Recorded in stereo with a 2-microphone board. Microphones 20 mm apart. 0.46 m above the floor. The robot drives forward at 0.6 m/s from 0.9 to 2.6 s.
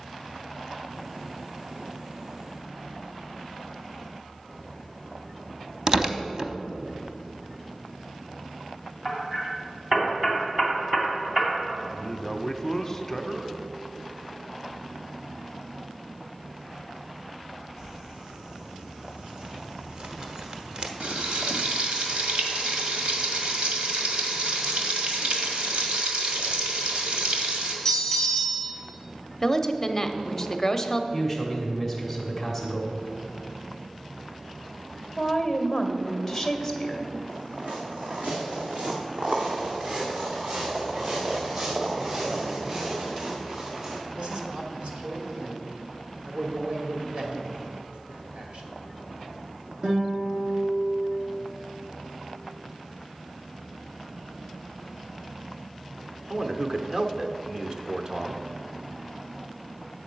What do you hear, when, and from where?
5.9 s tearing paper: 30° right (ahead or behind), 0.7 m
9.1 s hammering: 20° right (ahead or behind), 2.5 m
11.9 s a man speaking: 20° left (ahead or behind), 0.7 m
17.8 s crumpling: 50° right (ahead or behind), 1.2 m
21.0 s frying: 55° right (ahead or behind), 1.7 m
27.9 s a bell: 25° left (ahead or behind), 2.5 m
29.4 s a woman speaking: 20° left (ahead or behind), 0.8 m
31.1 s a man speaking: 5° left (ahead or behind), 1.1 m
35.2 s a woman speaking: 15° left (ahead or behind), 1.6 m
37.3 s footsteps: 70° right (ahead or behind), 2.5 m; by 44.0 s 40° right (ahead or behind), 4 m
44.1 s a man speaking: 60° right (ahead or behind), 2.0 m
49.8 s a guitar: 40° right (ahead or behind), 2.5 m
56.3 s a man speaking: 30° right (ahead or behind), 0.8 m